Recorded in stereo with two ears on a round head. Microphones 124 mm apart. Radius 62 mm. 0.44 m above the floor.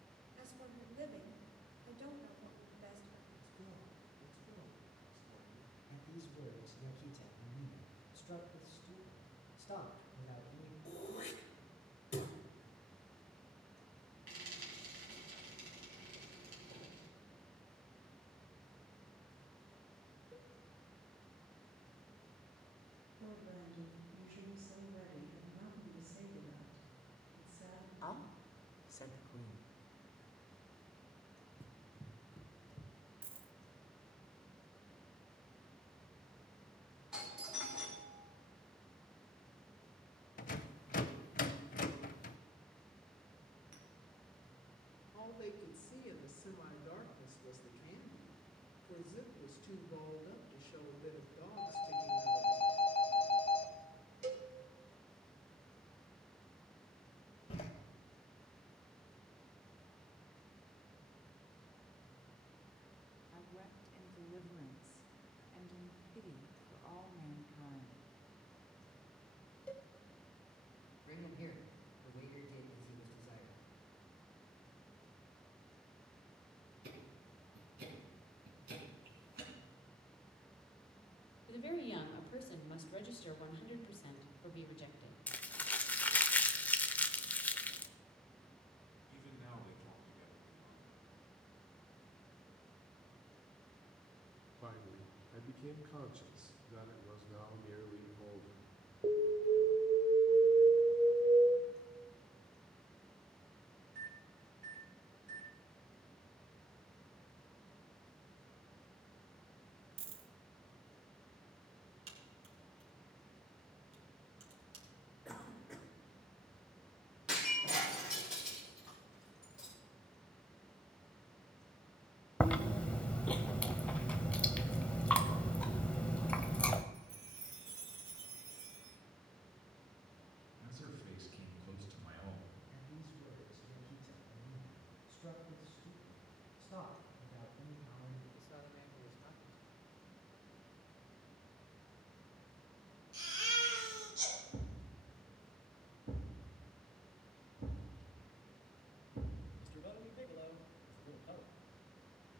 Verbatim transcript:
As for her living, I don't know what would be best for her. Let's go. Let's go. At these words, Nikita and Nina, struck with stupor, stopped without any. Oh, Brandon, you should be so ready and not be to say goodnight. It's sad. Ah, said the queen. All they could see in the semi-darkness was the candy, for Zip was too balled up to show a bit of dog sticking out of his. I wept in deliverance and in pity for all mankind. Bring him here. The waiter did as he was desired. For the very young, a person must register one hundred percent or be rejected. Even now they talk together. Finally, I became conscious that it was now nearly golden. Struck with stupor, stopped without any harm. It's not a man who is not. Mister Butterby Bigelow is a little color.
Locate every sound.
0.4 s a woman speaking: 60° right (ahead or behind), 2.5 m
3.3 s a man speaking: 75° right (ahead or behind), 4 m
5.9 s a man speaking: 50° left (ahead or behind), 3 m
10.8 s throat clearing: 50° left (ahead or behind), 1.9 m
14.3 s frying: 70° right (ahead or behind), 4.5 m
20.3 s a cowbell: 5° right (ahead or behind), 1.4 m
23.2 s a woman speaking: 75° right (ahead or behind), 5 m
28.0 s a woman speaking: 25° left (ahead or behind), 1.2 m
31.6 s running footsteps: 15° right (ahead or behind), 0.5 m; by 32.9 s 25° left (ahead or behind), 1.5 m
33.2 s a dropped coin: 15° right (ahead or behind), 0.8 m
37.1 s a doorbell: 5° right (ahead or behind), 3.5 m
40.4 s a rattle: 65° left (ahead or behind), 0.7 m
43.7 s a clink: 65° right (ahead or behind), 2 m
45.1 s a woman speaking: 35° left (ahead or behind), 1.6 m
51.6 s a phone ringing: 40° left (ahead or behind), 0.9 m
54.2 s a cowbell: 55° right (ahead or behind), 2.5 m
57.5 s a door slam: 45° left (ahead or behind), 1.3 m
63.3 s a woman speaking: centre (ahead or behind), 0.8 m
69.7 s a cowbell: 10° left (ahead or behind), 0.7 m
71.0 s a man speaking: 35° left (ahead or behind), 4.5 m
76.8 s ticking: 75° right (ahead or behind), 4 m
81.5 s a woman speaking: 40° left (ahead or behind), 1.6 m
85.3 s crumpling: 10° left (ahead or behind), 0.5 m
89.1 s a man speaking: centre (ahead or behind), 5 m
94.6 s a man speaking: 5° right (ahead or behind), 1.4 m
99.0 s an alarm: 35° right (ahead or behind), 1.5 m
104.0 s a microwave: 60° right (ahead or behind), 2.5 m
110.0 s a dropped coin: 45° right (ahead or behind), 1.1 m
112.1 s a crack: 45° right (ahead or behind), 3 m
115.2 s a cough: centre (ahead or behind), 1.8 m
117.3 s breaking glass: 5° right (ahead or behind), 5 m
122.4 s chewing: 10° left (ahead or behind), 0.7 m
126.9 s a chime: 60° right (ahead or behind), 3.5 m
130.6 s a man speaking: 35° right (ahead or behind), 3 m
132.7 s a man speaking: 10° left (ahead or behind), 3 m
138.3 s a man speaking: 25° left (ahead or behind), 1.5 m
143.1 s a baby crying: 30° right (ahead or behind), 6 m
144.5 s a thud: 85° right, 5.5 m
149.6 s a man speaking: 65° left (ahead or behind), 1.7 m